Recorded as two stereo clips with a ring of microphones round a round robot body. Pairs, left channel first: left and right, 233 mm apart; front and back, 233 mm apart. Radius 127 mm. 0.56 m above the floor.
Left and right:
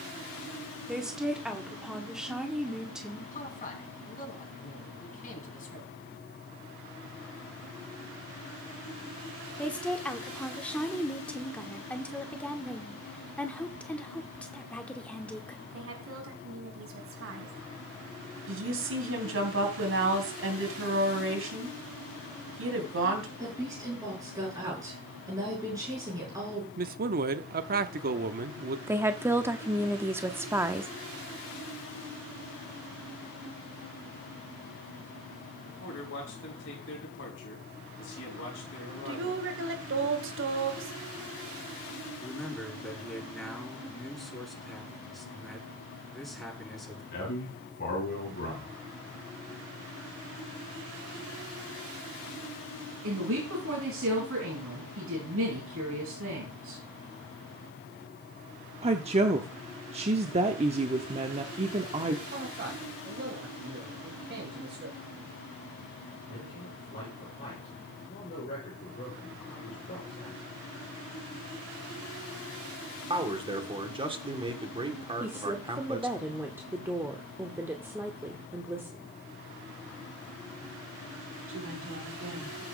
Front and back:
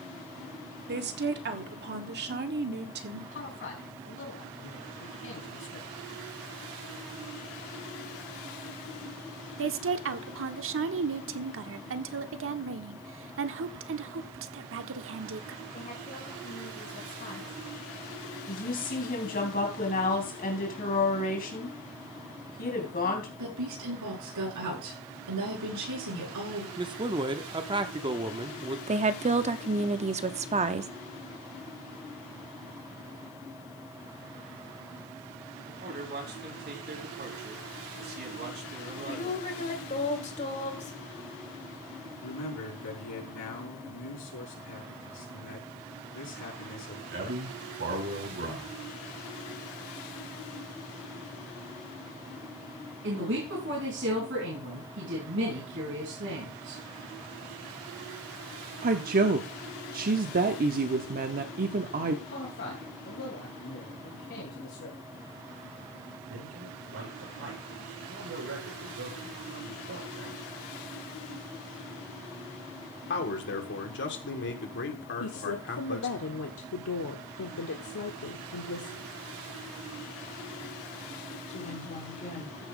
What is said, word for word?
They stared out upon the shiny new tin pot. They stared out upon the shiny new tin gutter until it began raining, and hoped and hoped that Raggedy Andy could. They had filled the movies with spies. Did you see him jump up when Alice ended her oration? He'd have gone to... The beast in box got out, and I've been chasing it all over. Miss Winwood, a practical woman, would... They had filled our communities with spies. Order watchmen take their departure. To see a watchman alive. Do you recollect old stores? Remember that he had now new source of happiness, and that this happiness of Abby Barwell Brown. In the week before they sailed for England, he did many curious things. By Jove, she's that easy with men that even I... Powers, therefore, justly make a great part of our complex... He slipped from the bed and went to the door, opened it slightly, and listened.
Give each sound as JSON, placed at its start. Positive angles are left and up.
{"t": 0.9, "sound": "a woman speaking", "azimuth_deg": -175, "distance_m": 1.6}
{"t": 3.3, "sound": "a man speaking", "azimuth_deg": 35, "distance_m": 4.0}
{"t": 9.6, "sound": "a woman speaking", "azimuth_deg": 175, "distance_m": 1.1}
{"t": 15.7, "sound": "a woman speaking", "azimuth_deg": -60, "distance_m": 4.5}
{"t": 18.5, "sound": "a woman speaking", "azimuth_deg": -60, "distance_m": 3.5}
{"t": 23.4, "sound": "a woman speaking", "azimuth_deg": -165, "distance_m": 7.0}
{"t": 26.8, "sound": "a man speaking", "azimuth_deg": -120, "distance_m": 0.7}
{"t": 28.9, "sound": "a woman speaking", "azimuth_deg": -160, "distance_m": 0.8}
{"t": 35.7, "sound": "a man speaking", "azimuth_deg": 135, "distance_m": 4.0}
{"t": 39.0, "sound": "a woman speaking", "azimuth_deg": -60, "distance_m": 2.0}
{"t": 42.2, "sound": "a man speaking", "azimuth_deg": 0, "distance_m": 5.5}
{"t": 47.1, "sound": "a man speaking", "azimuth_deg": 145, "distance_m": 3.5}
{"t": 53.0, "sound": "a woman speaking", "azimuth_deg": -130, "distance_m": 4.5}
{"t": 58.8, "sound": "a woman speaking", "azimuth_deg": -145, "distance_m": 0.8}
{"t": 62.3, "sound": "a man speaking", "azimuth_deg": -45, "distance_m": 3.0}
{"t": 66.3, "sound": "a man speaking", "azimuth_deg": 150, "distance_m": 6.5}
{"t": 73.1, "sound": "a man speaking", "azimuth_deg": -25, "distance_m": 1.9}
{"t": 75.2, "sound": "a woman speaking", "azimuth_deg": -10, "distance_m": 1.2}
{"t": 81.5, "sound": "a woman speaking", "azimuth_deg": -60, "distance_m": 5.5}